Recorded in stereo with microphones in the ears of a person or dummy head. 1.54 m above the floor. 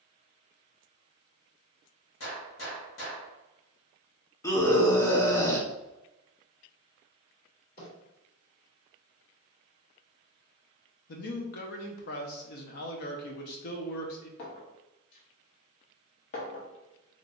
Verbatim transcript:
Ugh. The new governing press is an oligarchy which still works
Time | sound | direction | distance
2.2 | a gunshot | 75° left (ahead or behind) | 1.0 m
4.4 | a scream | 15° left (ahead or behind) | 0.7 m
7.8 | a bird | 50° left (ahead or behind) | 1.9 m
11.1 | a man speaking | 55° left (ahead or behind) | 0.7 m
14.4 | a clink | 35° left (ahead or behind) | 0.5 m